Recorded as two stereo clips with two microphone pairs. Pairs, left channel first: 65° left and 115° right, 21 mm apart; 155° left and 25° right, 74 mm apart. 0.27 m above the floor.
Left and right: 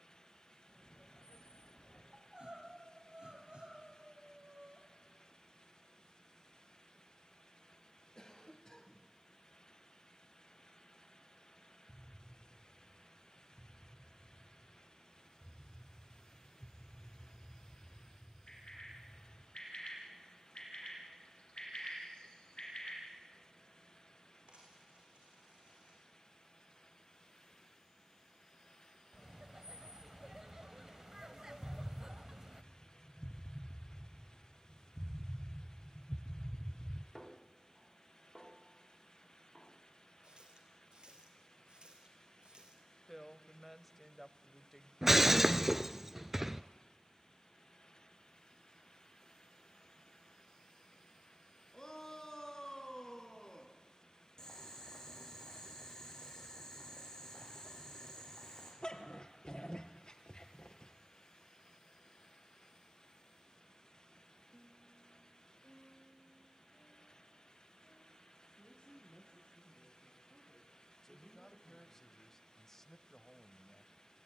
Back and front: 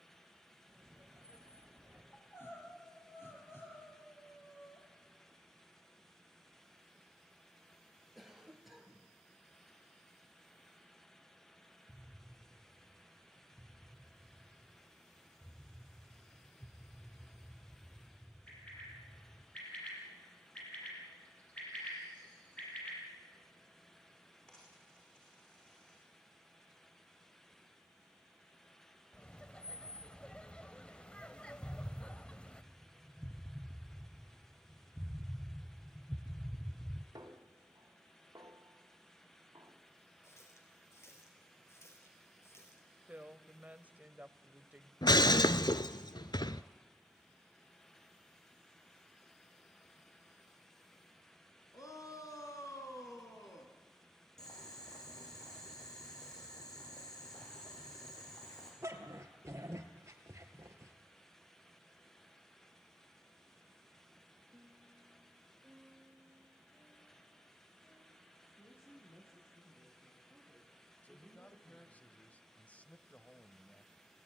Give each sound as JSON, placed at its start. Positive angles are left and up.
{"t": 0.7, "sound": "laughter", "azimuth_deg": 55, "distance_m": 5.0}
{"t": 2.1, "sound": "crying", "azimuth_deg": -145, "distance_m": 5.5}
{"t": 8.2, "sound": "a cough", "azimuth_deg": 60, "distance_m": 1.8}
{"t": 11.9, "sound": "an explosion", "azimuth_deg": 70, "distance_m": 2.0}
{"t": 18.5, "sound": "a bird", "azimuth_deg": 80, "distance_m": 8.0}
{"t": 24.5, "sound": "a dropped coin", "azimuth_deg": -125, "distance_m": 8.5}
{"t": 29.1, "sound": "laughter", "azimuth_deg": -140, "distance_m": 1.0}
{"t": 31.6, "sound": "an explosion", "azimuth_deg": 70, "distance_m": 0.7}
{"t": 37.1, "sound": "a snare drum", "azimuth_deg": -20, "distance_m": 2.5}
{"t": 40.2, "sound": "a running tap", "azimuth_deg": -155, "distance_m": 5.0}
{"t": 43.1, "sound": "a woman speaking", "azimuth_deg": -20, "distance_m": 0.9}
{"t": 45.0, "sound": "breaking glass", "azimuth_deg": 170, "distance_m": 0.8}
{"t": 51.7, "sound": "a shout", "azimuth_deg": 120, "distance_m": 4.5}
{"t": 54.4, "sound": "boiling", "azimuth_deg": 120, "distance_m": 7.0}
{"t": 58.8, "sound": "a dog barking", "azimuth_deg": 25, "distance_m": 2.0}
{"t": 64.5, "sound": "a piano", "azimuth_deg": 60, "distance_m": 3.5}
{"t": 68.4, "sound": "a woman speaking", "azimuth_deg": 95, "distance_m": 6.0}
{"t": 71.0, "sound": "a man speaking", "azimuth_deg": 105, "distance_m": 1.1}